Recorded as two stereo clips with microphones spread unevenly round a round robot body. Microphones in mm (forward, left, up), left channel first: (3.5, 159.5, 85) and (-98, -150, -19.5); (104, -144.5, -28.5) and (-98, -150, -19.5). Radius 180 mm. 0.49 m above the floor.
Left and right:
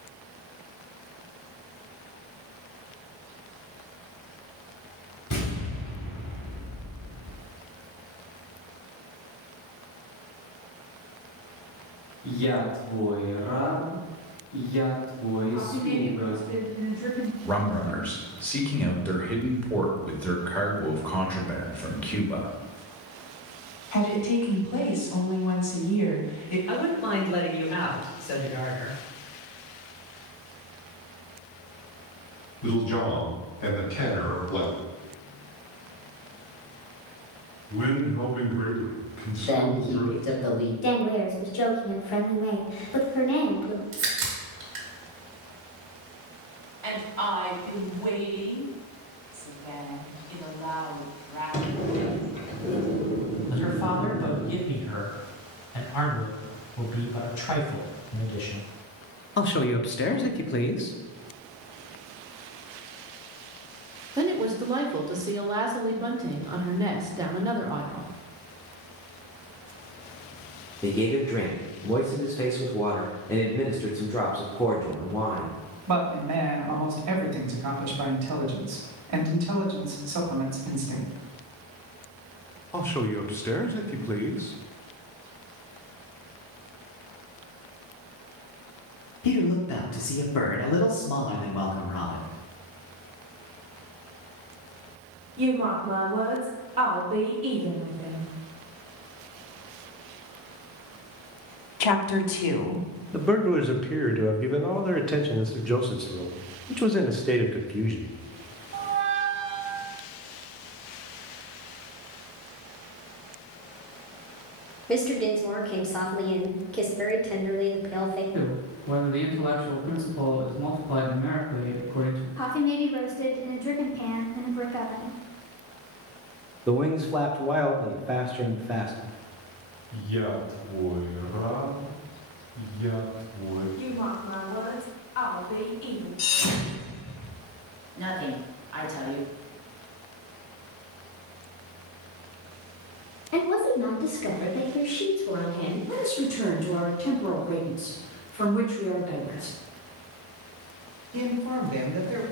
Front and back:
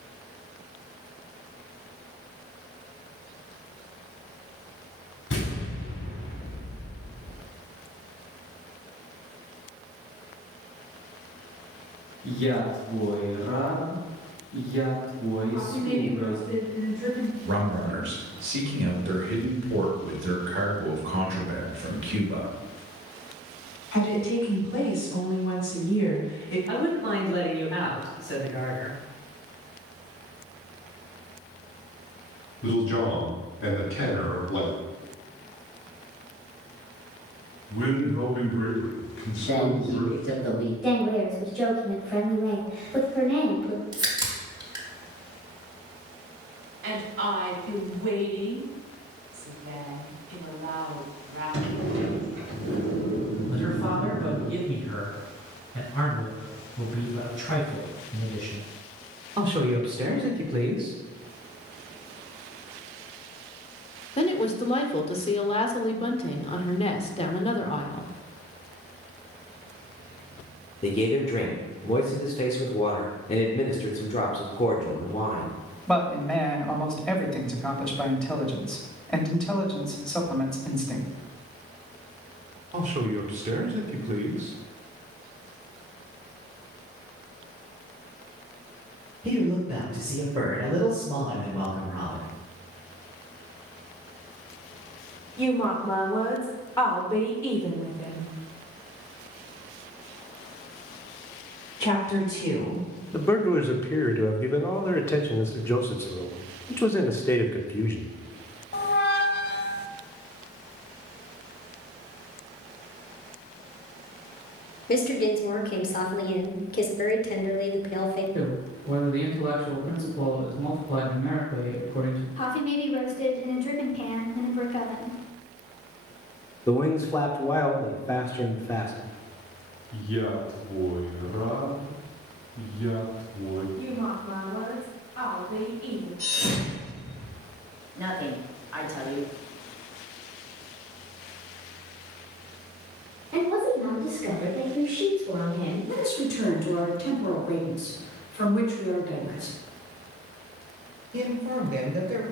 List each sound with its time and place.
5.3 s an explosion: 20° left, 3 m
12.2 s a man speaking: 10° left, 2.5 m
15.5 s a woman speaking: 10° left, 3 m
17.4 s a man speaking: 170° left, 1.7 m
23.9 s a woman speaking: 20° left, 3 m
26.7 s a man speaking: 75° left, 2.5 m
32.6 s a man speaking: 30° left, 3 m
37.7 s a man speaking: 10° left, 2.5 m
39.4 s a man speaking: 70° left, 2 m
40.8 s a woman speaking: 95° left, 2 m
43.9 s a crack: 110° right, 2 m
46.8 s a woman speaking: 165° left, 2.5 m
51.5 s a sliding door: 145° left, 1.7 m
53.5 s a man speaking: 75° left, 3 m
59.4 s a man speaking: 130° left, 0.8 m
64.2 s a woman speaking: 50° right, 1.0 m
70.8 s a man speaking: 30° right, 0.9 m
75.9 s a man speaking: 85° right, 1.9 m
82.7 s a man speaking: straight behind, 0.8 m
89.2 s a man speaking: 105° left, 1.1 m
95.4 s a woman speaking: 65° right, 1.3 m
101.8 s a woman speaking: 55° left, 1.0 m
103.1 s a man speaking: 55° right, 0.7 m
108.7 s a squeak: 45° right, 0.5 m
114.9 s a woman speaking: 30° right, 1.1 m
118.3 s a man speaking: 35° left, 1.3 m
122.4 s a woman speaking: 25° right, 1.2 m
126.7 s a man speaking: 60° right, 1.0 m
129.9 s a man speaking: 10° left, 3 m
133.8 s a woman speaking: 70° left, 2.0 m
136.2 s a thud: 80° left, 1.7 m
137.9 s a woman speaking: 100° right, 2.5 m
143.3 s a woman speaking: 120° left, 1.1 m
145.9 s a woman speaking: 5° right, 2 m
151.1 s a man speaking: 145° right, 1.6 m